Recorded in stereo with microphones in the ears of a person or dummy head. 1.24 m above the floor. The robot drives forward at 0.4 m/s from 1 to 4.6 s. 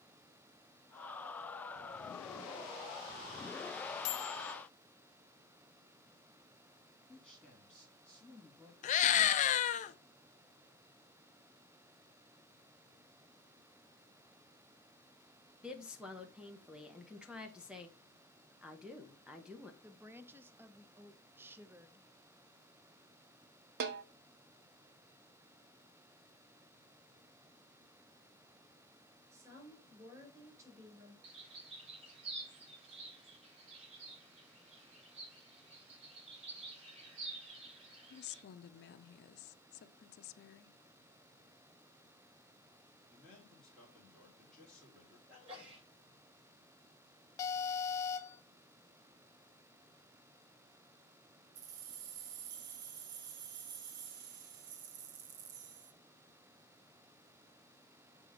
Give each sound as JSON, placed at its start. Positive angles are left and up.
{"t": 4.0, "sound": "a microwave", "side_deg": 80, "distance_m": 0.6}
{"t": 7.1, "sound": "a man speaking", "side_deg": -5, "distance_m": 2.0}
{"t": 8.8, "sound": "a scream", "side_deg": 40, "distance_m": 0.8}
{"t": 15.6, "sound": "a woman speaking", "side_deg": -5, "distance_m": 1.1}
{"t": 19.8, "sound": "a woman speaking", "side_deg": -15, "distance_m": 0.8}
{"t": 23.8, "sound": "a snare drum", "side_deg": -60, "distance_m": 0.9}
{"t": 29.3, "sound": "a woman speaking", "side_deg": -20, "distance_m": 5.0}
{"t": 31.2, "sound": "a bird", "side_deg": -35, "distance_m": 4.5}
{"t": 38.1, "sound": "a woman speaking", "side_deg": 55, "distance_m": 0.8}
{"t": 43.1, "sound": "a man speaking", "side_deg": 0, "distance_m": 3.0}
{"t": 45.3, "sound": "a sneeze", "side_deg": -35, "distance_m": 5.5}
{"t": 47.4, "sound": "an alarm", "side_deg": 15, "distance_m": 1.1}
{"t": 51.5, "sound": "keys jangling", "side_deg": -65, "distance_m": 1.5}